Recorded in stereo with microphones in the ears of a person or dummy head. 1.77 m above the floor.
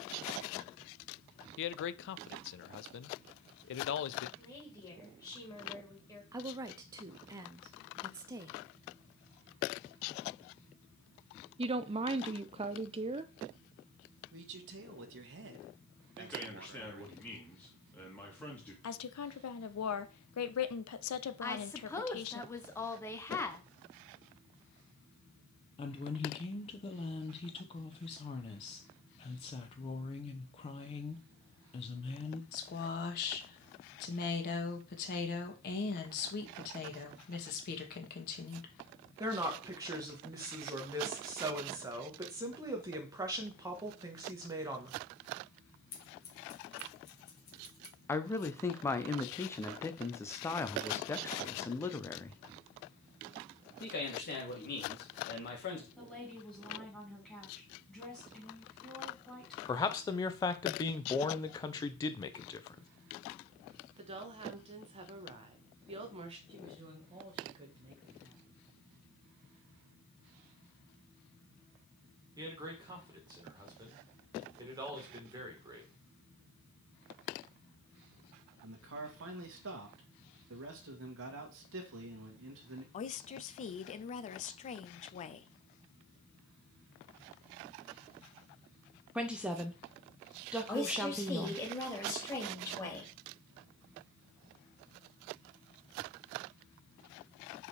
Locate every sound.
1.6 s a man speaking: 65° left (ahead or behind), 0.5 m
4.4 s a woman speaking: 15° left (ahead or behind), 3 m
6.3 s a woman speaking: 15° right (ahead or behind), 0.6 m
11.6 s a woman speaking: 35° right (ahead or behind), 0.6 m
14.3 s a man speaking: 70° right (ahead or behind), 1.1 m
16.2 s a man speaking: 10° left (ahead or behind), 3 m
18.8 s a woman speaking: 85° left, 0.9 m
21.4 s a woman speaking: 15° left (ahead or behind), 0.9 m
25.8 s a woman speaking: 25° left (ahead or behind), 1.0 m
32.5 s a woman speaking: 45° left (ahead or behind), 1.8 m
39.2 s a woman speaking: 15° right (ahead or behind), 1.4 m
45.9 s scissors: 20° left (ahead or behind), 2.5 m
48.1 s a man speaking: 15° left (ahead or behind), 0.8 m
53.8 s a man speaking: 50° left (ahead or behind), 2.5 m
56.0 s a woman speaking: 5° left (ahead or behind), 3.5 m
59.6 s a man speaking: 20° left (ahead or behind), 0.7 m
64.0 s a woman speaking: 30° right (ahead or behind), 1.3 m
66.5 s a man speaking: 25° right (ahead or behind), 1.5 m
72.4 s a man speaking: 20° right (ahead or behind), 2.5 m
78.6 s a man speaking: 65° right (ahead or behind), 1.9 m
82.9 s a woman speaking: 35° left (ahead or behind), 0.6 m
89.2 s a woman speaking: 5° right (ahead or behind), 0.6 m
90.7 s a woman speaking: 10° left (ahead or behind), 2.5 m